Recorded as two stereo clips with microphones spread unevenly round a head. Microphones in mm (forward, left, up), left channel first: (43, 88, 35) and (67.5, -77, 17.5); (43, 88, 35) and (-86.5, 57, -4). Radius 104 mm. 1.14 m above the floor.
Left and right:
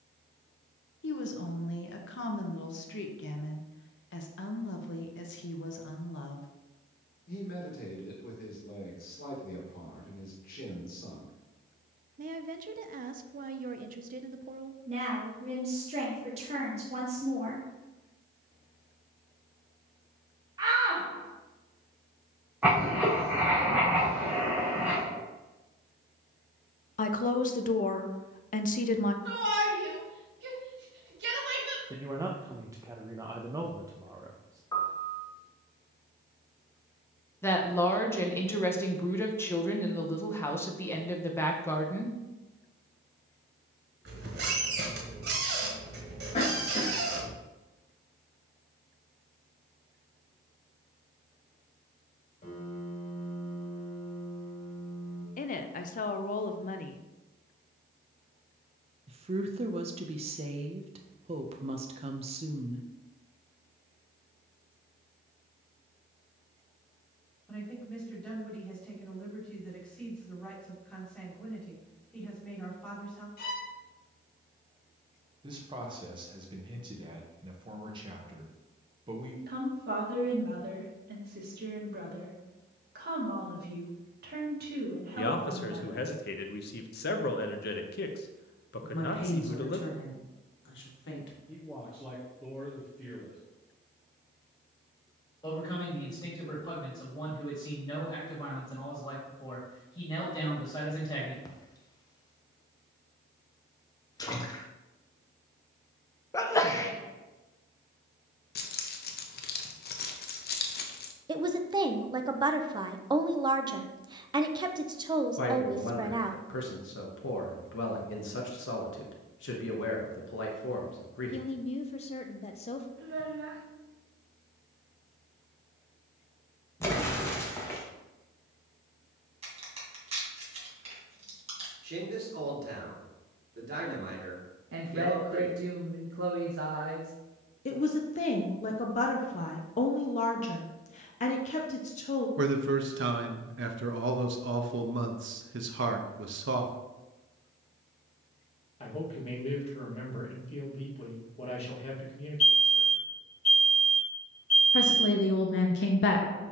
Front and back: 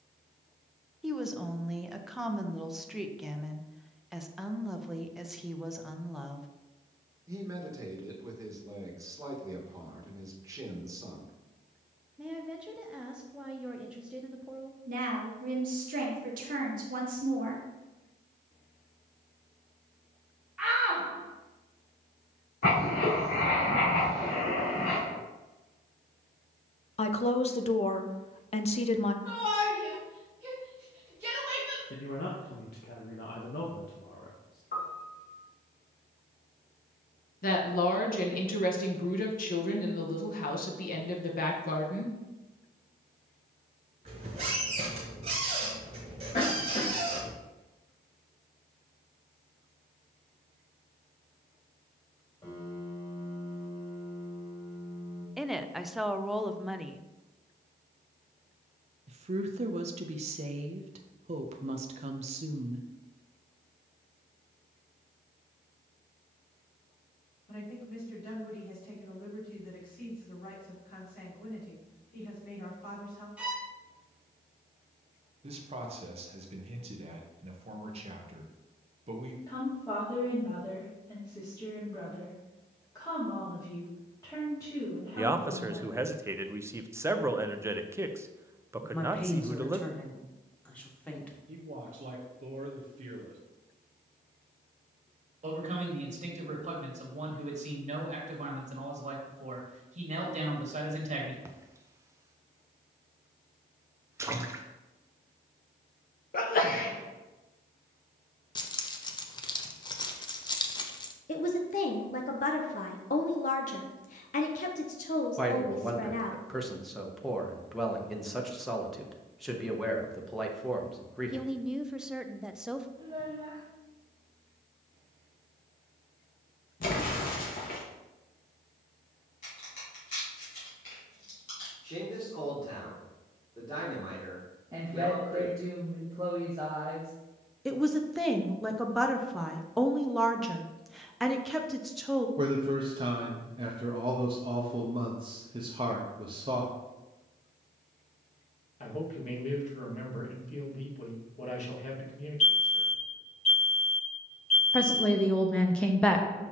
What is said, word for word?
He was only a common little street gamin, as unlovely as he was unloved. He meditated with his legs slightly apart and his chin sunk. May I venture to ask why you're interested in the portal? Now Grim's strength returns once more. I closed the door and seated my. Who are you? Get, get away from. Then you are not coming to Katerina Ivanovna tomorrow. That large and interesting brood of children in the little house at the end of the back garden? In it, I saw a roll of money. If Reuther was to be saved, hope must come soon. But I think Mister Dunwoody has taken a liberty that exceeds the rights of consanguinity. He has made our father's house. This process has been hinted at in a former chapter, but we come father and mother and sister and brother. Come, all of you, turn to and help. The officers who hesitated received several energetic kicks, but could My not see who delivered. I shall faint. Keep watch like Thor the Fearless. Overcoming the instinctive repugnance of one who had seen no act of violence in all his life before, he knelt down beside his antagonist. It was a thing like a butterfly, only larger, and it kept its toes Quite always spread out. That persons so poor and dwelling in such solitude should be aware of the polite forms of greeting. He only knew for certain that so far. Shingus Old Town, the Dynamiter, and Yellow Creek. Doom in Chloe's eyes. It was a thing like a butterfly, only larger, and it kept its toe. For the first time, after all those awful months, his heart was soft. I hope you may live to remember and feel deeply what I shall have to communicate, sir. Presently the old man came back.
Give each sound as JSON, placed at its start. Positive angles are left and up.
{"t": 1.0, "sound": "a woman speaking", "azimuth_deg": 110, "distance_m": 0.9}
{"t": 7.3, "sound": "a man speaking", "azimuth_deg": 140, "distance_m": 1.5}
{"t": 12.2, "sound": "a woman speaking", "azimuth_deg": -95, "distance_m": 0.6}
{"t": 14.9, "sound": "a woman speaking", "azimuth_deg": -140, "distance_m": 0.9}
{"t": 20.6, "sound": "a shout", "azimuth_deg": -115, "distance_m": 0.8}
{"t": 22.6, "sound": "writing", "azimuth_deg": 0, "distance_m": 3.0}
{"t": 27.0, "sound": "a woman speaking", "azimuth_deg": 55, "distance_m": 0.6}
{"t": 29.2, "sound": "a shout", "azimuth_deg": -90, "distance_m": 2.0}
{"t": 31.9, "sound": "a man speaking", "azimuth_deg": -10, "distance_m": 0.7}
{"t": 34.7, "sound": "a piano", "azimuth_deg": 25, "distance_m": 1.6}
{"t": 37.4, "sound": "a woman speaking", "azimuth_deg": 20, "distance_m": 1.1}
{"t": 44.0, "sound": "a squeak", "azimuth_deg": -105, "distance_m": 1.3}
{"t": 46.3, "sound": "a cough", "azimuth_deg": 45, "distance_m": 2.0}
{"t": 52.4, "sound": "a piano", "azimuth_deg": 60, "distance_m": 3.0}
{"t": 55.4, "sound": "a woman speaking", "azimuth_deg": 120, "distance_m": 0.5}
{"t": 59.1, "sound": "a woman speaking", "azimuth_deg": -135, "distance_m": 0.5}
{"t": 67.5, "sound": "a woman speaking", "azimuth_deg": 15, "distance_m": 3.0}
{"t": 73.4, "sound": "a violin", "azimuth_deg": 125, "distance_m": 1.1}
{"t": 75.4, "sound": "a man speaking", "azimuth_deg": -140, "distance_m": 0.9}
{"t": 79.5, "sound": "a woman speaking", "azimuth_deg": -65, "distance_m": 2.0}
{"t": 85.2, "sound": "a man speaking", "azimuth_deg": 130, "distance_m": 0.7}
{"t": 88.8, "sound": "a woman speaking", "azimuth_deg": 95, "distance_m": 1.7}
{"t": 91.5, "sound": "a man speaking", "azimuth_deg": -170, "distance_m": 0.9}
{"t": 95.4, "sound": "a man speaking", "azimuth_deg": 170, "distance_m": 1.8}
{"t": 101.5, "sound": "a splash", "azimuth_deg": 165, "distance_m": 0.6}
{"t": 106.3, "sound": "a sneeze", "azimuth_deg": 25, "distance_m": 1.1}
{"t": 108.5, "sound": "keys jangling", "azimuth_deg": 70, "distance_m": 0.8}
{"t": 111.3, "sound": "a woman speaking", "azimuth_deg": -30, "distance_m": 0.7}
{"t": 115.4, "sound": "a man speaking", "azimuth_deg": 105, "distance_m": 1.0}
{"t": 121.3, "sound": "a woman speaking", "azimuth_deg": 135, "distance_m": 0.5}
{"t": 123.0, "sound": "a child speaking", "azimuth_deg": -95, "distance_m": 0.9}
{"t": 126.8, "sound": "an explosion", "azimuth_deg": 20, "distance_m": 1.6}
{"t": 129.4, "sound": "a crack", "azimuth_deg": -30, "distance_m": 3.0}
{"t": 131.8, "sound": "a man speaking", "azimuth_deg": -55, "distance_m": 2.0}
{"t": 134.7, "sound": "a woman speaking", "azimuth_deg": -90, "distance_m": 0.7}
{"t": 137.7, "sound": "a woman speaking", "azimuth_deg": 125, "distance_m": 0.6}
{"t": 142.4, "sound": "a man speaking", "azimuth_deg": -100, "distance_m": 0.8}
{"t": 148.8, "sound": "a man speaking", "azimuth_deg": 45, "distance_m": 1.7}
{"t": 152.4, "sound": "a fire alarm", "azimuth_deg": 55, "distance_m": 3.0}
{"t": 154.7, "sound": "a woman speaking", "azimuth_deg": 105, "distance_m": 0.6}